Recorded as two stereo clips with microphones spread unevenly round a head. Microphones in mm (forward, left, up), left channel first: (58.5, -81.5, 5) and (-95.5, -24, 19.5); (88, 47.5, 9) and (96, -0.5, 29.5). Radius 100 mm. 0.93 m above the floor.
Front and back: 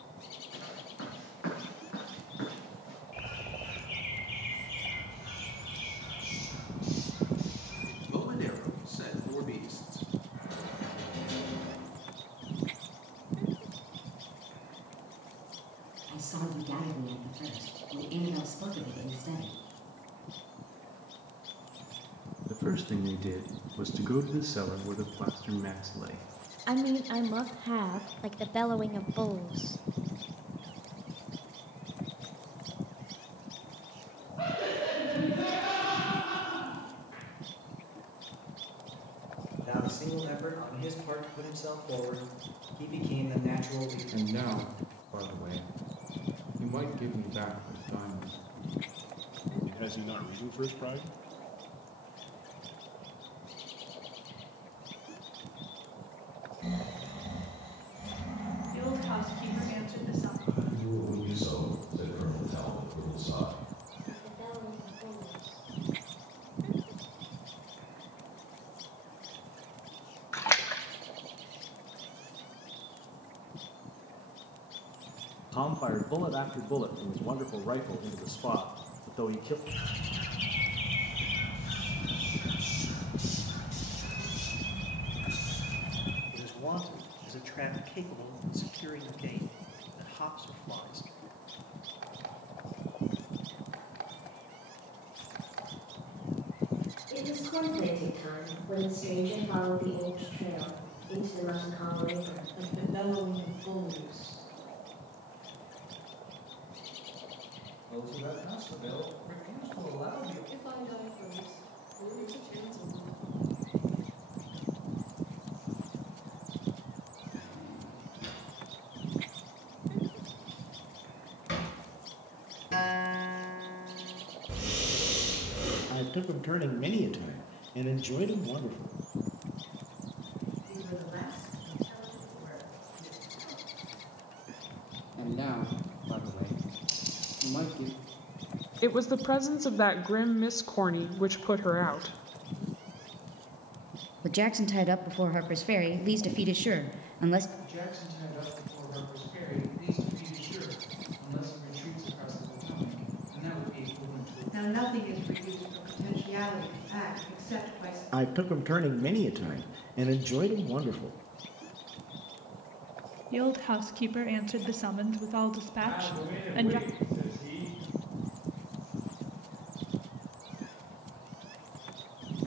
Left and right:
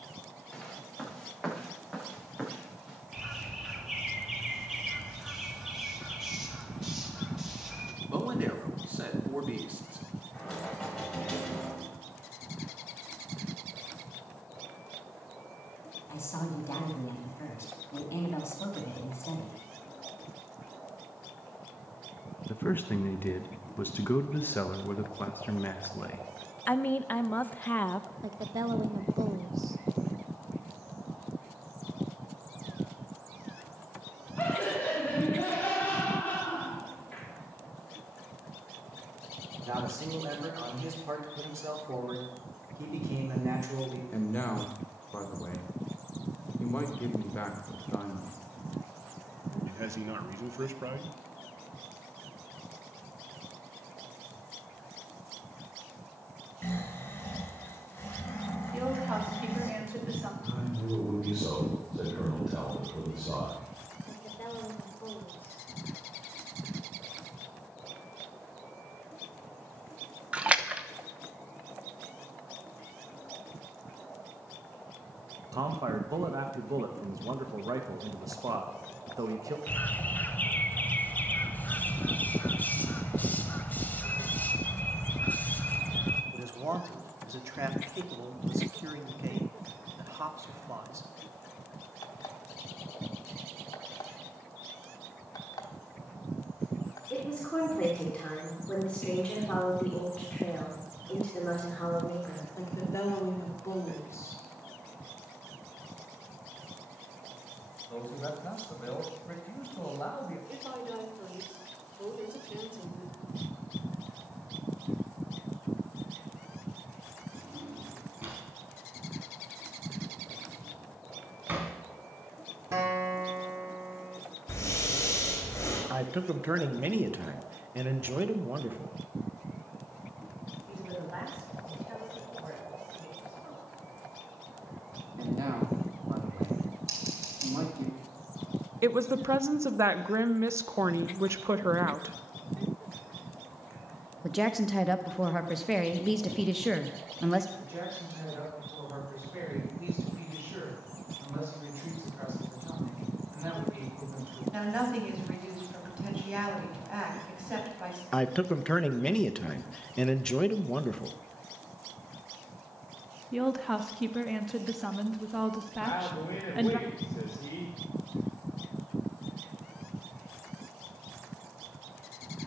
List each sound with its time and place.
0.5 s footsteps: 20° left, 8 m; by 3.0 s 5° right, 9 m
3.1 s a bird: 10° left, 2 m
8.0 s a man speaking: 15° right, 2 m
10.3 s knocking: 20° left, 5.5 m
16.1 s a woman speaking: 105° left, 2.5 m
22.5 s a man speaking: 80° left, 0.7 m
26.7 s a woman speaking: 90° left, 0.6 m
28.2 s a woman speaking: 105° right, 0.5 m
34.4 s laughter: 50° left, 2.5 m
39.6 s a man speaking: 55° right, 3.5 m
44.1 s a man speaking: 120° left, 1.2 m
49.7 s a man speaking: 55° right, 0.9 m
56.6 s snoring: 45° left, 2 m
58.7 s a woman speaking: 25° right, 5 m
60.4 s a man speaking: straight ahead, 4.5 m
64.1 s a woman speaking: 50° left, 3.5 m
70.3 s a splash: 10° left, 0.9 m
75.5 s a man speaking: 70° right, 0.9 m
79.7 s a bird: 30° left, 1.0 m
86.3 s a man speaking: 50° right, 1.6 m
92.0 s an alarm clock: 120° left, 0.9 m
97.1 s a woman speaking: 35° left, 3.5 m
102.6 s a woman speaking: 90° left, 2.5 m
107.9 s a man speaking: 40° left, 4 m
110.5 s a woman speaking: 15° right, 3.5 m
117.3 s a drawer: 30° right, 4 m
122.7 s a guitar: 55° right, 3 m
124.5 s breathing: 75° left, 3.5 m
125.9 s a man speaking: 20° right, 1.0 m
130.7 s a woman speaking: 10° right, 8 m
135.2 s a man speaking: 75° right, 2.5 m
136.9 s scissors: 75° right, 3 m
138.8 s a woman speaking: 60° right, 0.5 m
144.2 s a woman speaking: 170° left, 0.5 m
147.6 s a woman speaking: 35° right, 5.5 m
154.5 s a woman speaking: 15° right, 5.5 m
158.1 s a man speaking: 90° left, 0.7 m
163.3 s a woman speaking: 165° left, 0.6 m
165.8 s a man speaking: 90° left, 2.5 m